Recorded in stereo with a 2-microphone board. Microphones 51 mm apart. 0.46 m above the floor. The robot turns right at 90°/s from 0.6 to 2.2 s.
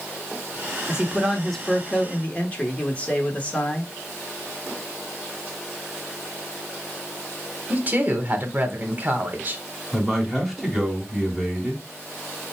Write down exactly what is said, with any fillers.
As he put on his fur coat in the entry, he would say with a sigh, he too had a brother in college. I might have to go, he evaded.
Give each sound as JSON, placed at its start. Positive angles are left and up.
{"t": 0.9, "sound": "a man speaking", "side_deg": -20, "distance_m": 1.0}
{"t": 7.7, "sound": "a woman speaking", "side_deg": -35, "distance_m": 0.9}
{"t": 9.9, "sound": "a man speaking", "side_deg": -5, "distance_m": 1.5}